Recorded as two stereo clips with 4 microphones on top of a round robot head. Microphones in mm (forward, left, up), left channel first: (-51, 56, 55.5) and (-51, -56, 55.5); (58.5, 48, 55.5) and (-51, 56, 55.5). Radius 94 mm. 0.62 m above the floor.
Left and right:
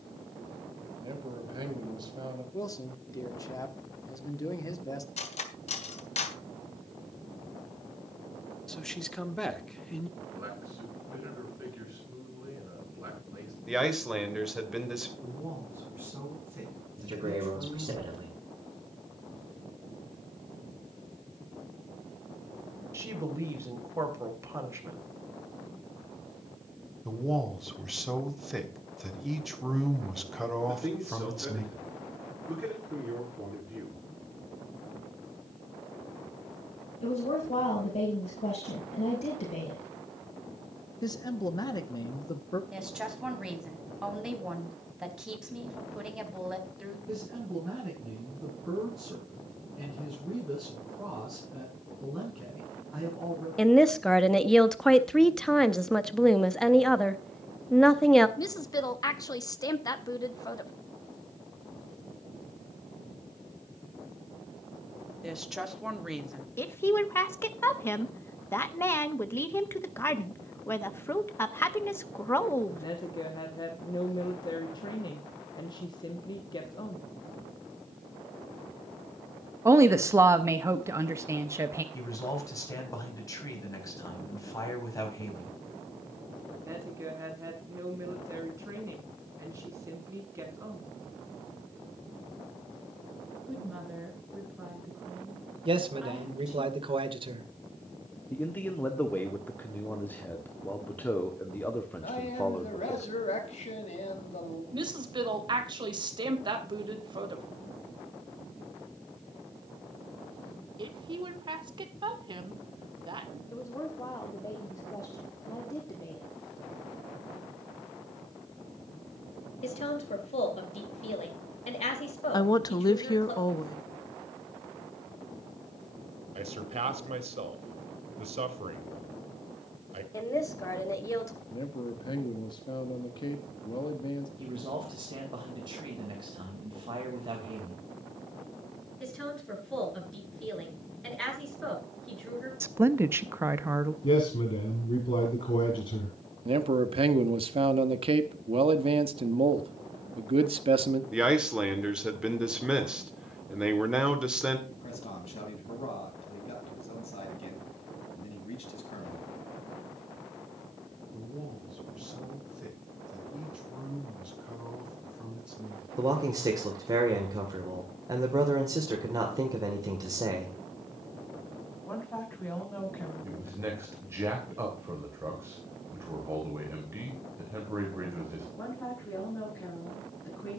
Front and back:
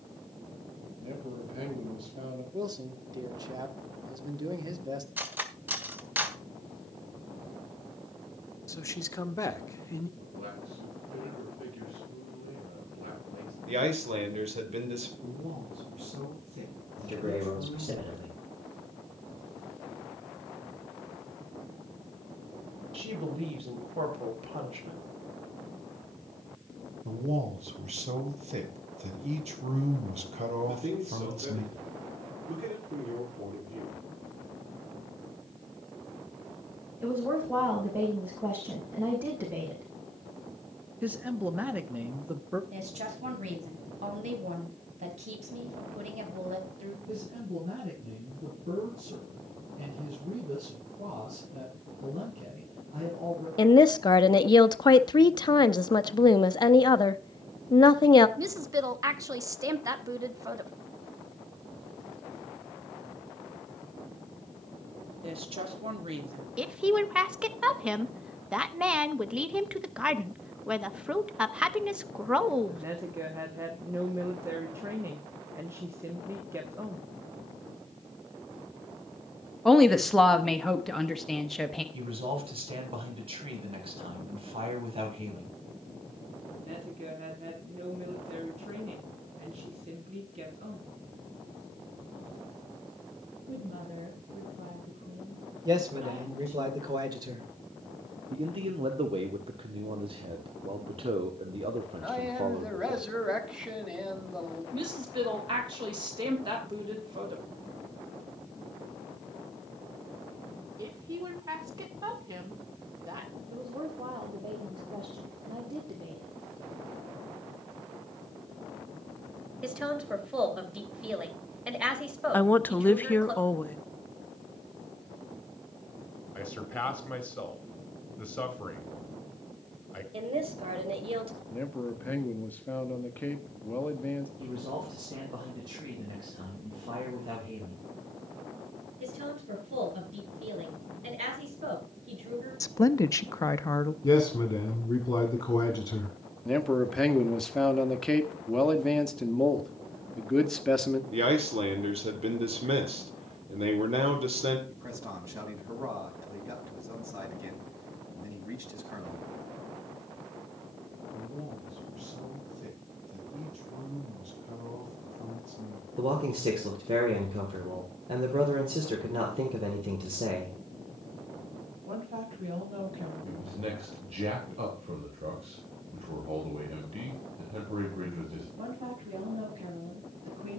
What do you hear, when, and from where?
1.0 s a man speaking: 140° right, 3.5 m
2.5 s a man speaking: 140° left, 1.9 m
5.2 s cutlery clinking: 105° left, 1.6 m
8.7 s a man speaking: 10° left, 1.2 m
10.2 s a man speaking: 160° right, 7 m
13.7 s a man speaking: 175° right, 3 m
15.2 s a man speaking: 160° right, 7 m
17.0 s a man speaking: 140° right, 5.5 m
22.9 s a woman speaking: 155° right, 3.5 m
27.1 s a man speaking: straight behind, 2.5 m
30.6 s a man speaking: 165° right, 8.5 m
37.0 s a woman speaking: 105° left, 5.5 m
41.0 s a man speaking: 110° left, 1.0 m
42.7 s a woman speaking: 175° right, 4 m
47.1 s a man speaking: 175° right, 6 m
53.6 s a woman speaking: 5° left, 0.6 m
58.4 s a woman speaking: 130° left, 1.4 m
65.2 s a woman speaking: 175° right, 2 m
66.6 s a woman speaking: 110° left, 1.2 m
72.7 s a woman speaking: 120° left, 1.5 m
79.7 s a woman speaking: 90° right, 0.9 m
81.9 s a man speaking: 145° left, 5.5 m
86.5 s a woman speaking: 155° right, 6.5 m
93.5 s a woman speaking: 175° right, 8.5 m
95.7 s a man speaking: 125° right, 2 m
98.3 s a man speaking: 160° left, 1.4 m
102.0 s a man speaking: 90° left, 3.5 m
104.7 s a woman speaking: 135° right, 3 m
110.8 s a woman speaking: 130° right, 2.5 m
113.5 s a woman speaking: 145° left, 2.5 m
119.6 s a woman speaking: 95° left, 3.5 m
122.3 s a woman speaking: 60° left, 0.8 m
126.3 s a man speaking: 80° right, 1.9 m
130.1 s a woman speaking: 150° left, 3 m
131.5 s a man speaking: 65° left, 1.0 m
134.4 s a man speaking: 130° right, 3.5 m
139.0 s a woman speaking: 175° left, 8.5 m
142.6 s a woman speaking: 40° right, 0.6 m
144.0 s a man speaking: 50° left, 2 m
146.4 s a man speaking: 90° right, 1.2 m
151.1 s a man speaking: 170° right, 2.5 m
154.7 s a man speaking: 115° left, 4 m
161.1 s a man speaking: 170° right, 6.5 m
166.0 s a man speaking: 145° right, 2 m
171.9 s a woman speaking: 160° left, 6 m
173.2 s a man speaking: 155° right, 3 m
178.6 s a woman speaking: 155° left, 7.5 m